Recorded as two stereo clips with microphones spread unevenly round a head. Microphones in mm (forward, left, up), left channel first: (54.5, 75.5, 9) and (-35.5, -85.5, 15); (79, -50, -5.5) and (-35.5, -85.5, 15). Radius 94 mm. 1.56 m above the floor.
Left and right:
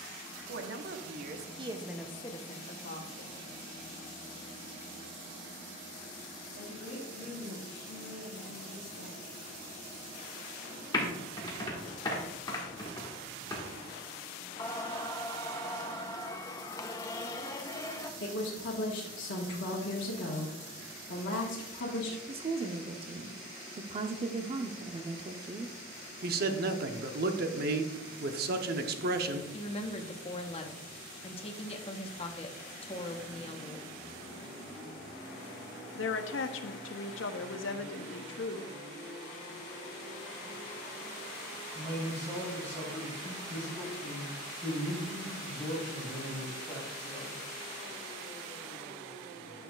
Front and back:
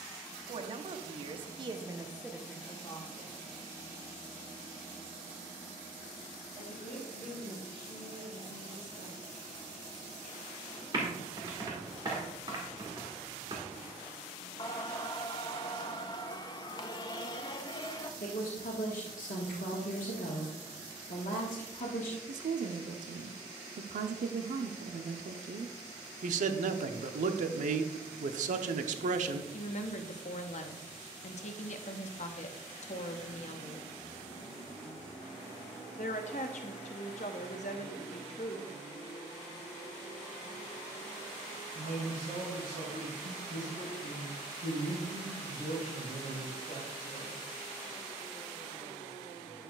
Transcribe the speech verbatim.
For a number of years, he has been a citizen of Boston. It was published some twelve years ago. The last published. The schools are able to. He positively harmed them, they told you. He said nothing, but looked at me with such an expression. He remembered the foreign letter, and taking it from his pocket, tore the envelope. Their attachment to each other was evidently true.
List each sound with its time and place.
0.5 s a woman speaking: 140° right, 1.2 m; by 3.4 s 80° left, 1.1 m
6.5 s a woman speaking: 130° right, 3.5 m
10.9 s typing on a keyboard: 130° left, 1.6 m
14.6 s singing: 10° left, 0.6 m
18.2 s a woman speaking: 45° left, 1.3 m
22.3 s a woman speaking: straight behind, 0.6 m
26.2 s a man speaking: 160° right, 0.7 m
29.5 s a woman speaking: 5° left, 0.9 m
36.0 s a woman speaking: 60° left, 0.6 m
41.8 s a man speaking: 155° left, 3.5 m